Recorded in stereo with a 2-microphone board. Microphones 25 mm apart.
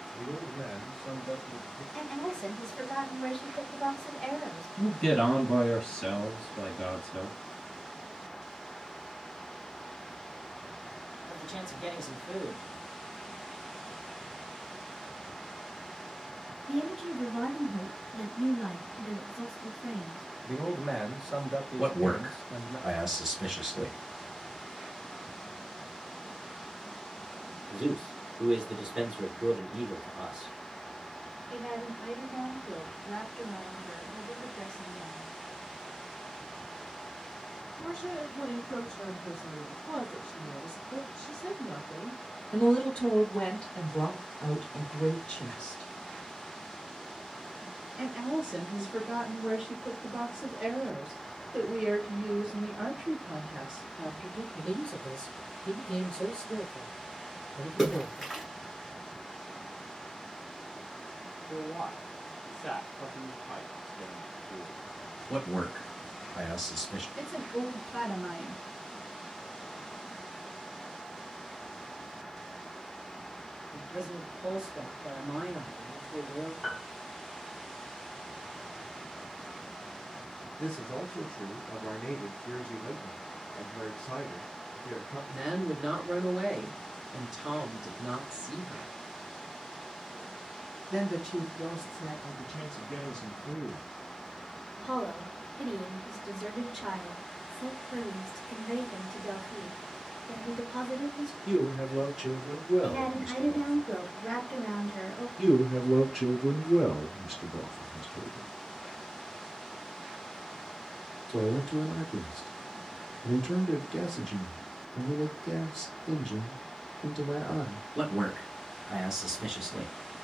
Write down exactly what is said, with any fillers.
And, and listen, he's forgotten where she put the box of arrows. We'll get on by ourselves, by God's help. Have the chance of getting some food. The energy reviving hope lent new life to their exhausted frames. The old man summed up his What work? I asked suspiciously. Zeus, who is the dispenser of good and evil to us. It had an eiderdown cloak wrapped around her over the dressing gown. Portia would encroach on personally the closet, she noticed, but she said nothing. And the little toad went and brought out a great chest. And Allison has forgotten where she put the box of arrows that we are to use in the archery contest after dinner. The use of this, he became so skillful. For what? Sat puffing his pipe, staring through. What work? I asked suspiciously. It's an old platinum. The President Polestar by a mine item for war. This is also true of our native Jersey Lightning and her cider. Their man would not run away, and Tom did not see her. Then the chief ghost sat on the chance of getting some food. Apollo, pitying his deserted child, sent Hermes to convey him to Delphi. Then he deposited his... You have loved children well, He had an eiderdown cloak wrapped around her. Oh. You have loved children well, Mister Dolphin has told him. So I went to an archivist, and he turned a gasogen, a little gas engine, into my eye. What work? I asked suspiciously.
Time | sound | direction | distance
0.1 | a man speaking | 20° right (ahead or behind) | 1.4 m
1.9 | a woman speaking | 25° left (ahead or behind) | 1.5 m
4.8 | a man speaking | 40° left (ahead or behind) | 2 m
11.3 | a man speaking | 5° left (ahead or behind) | 1.8 m
16.7 | a woman speaking | 5° left (ahead or behind) | 1.1 m
20.4 | a man speaking | centre (ahead or behind) | 1.3 m
21.8 | a man speaking | 15° right (ahead or behind) | 1.2 m
27.7 | a man speaking | 20° right (ahead or behind) | 1.2 m
31.5 | a woman speaking | 25° left (ahead or behind) | 1.3 m
37.8 | a woman speaking | 30° left (ahead or behind) | 1.8 m
42.5 | a woman speaking | 35° left (ahead or behind) | 1.5 m
48.0 | a woman speaking | 25° right (ahead or behind) | 1.4 m
54.5 | a man speaking | 40° left (ahead or behind) | 1.7 m
57.8 | a splash | 5° left (ahead or behind) | 1.8 m
61.5 | a man speaking | centre (ahead or behind) | 1.7 m
65.3 | a man speaking | 5° left (ahead or behind) | 1.1 m
67.2 | a woman speaking | 10° right (ahead or behind) | 1.2 m
73.7 | a man speaking | 25° right (ahead or behind) | 1.2 m
76.6 | a piano | 5° right (ahead or behind) | 1.3 m
80.6 | a man speaking | 50° left (ahead or behind) | 1.7 m
85.3 | a woman speaking | 25° right (ahead or behind) | 1.2 m
90.9 | a woman speaking | 5° left (ahead or behind) | 1.8 m
92.2 | a man speaking | 15° left (ahead or behind) | 1.8 m
94.8 | a woman speaking | 5° left (ahead or behind) | 1.7 m
101.5 | a man speaking | 20° right (ahead or behind) | 1.3 m
102.8 | a woman speaking | 15° left (ahead or behind) | 1.5 m
105.4 | a man speaking | centre (ahead or behind) | 1.5 m
111.3 | a man speaking | 10° left (ahead or behind) | 1.2 m
118.0 | a man speaking | 20° right (ahead or behind) | 1.1 m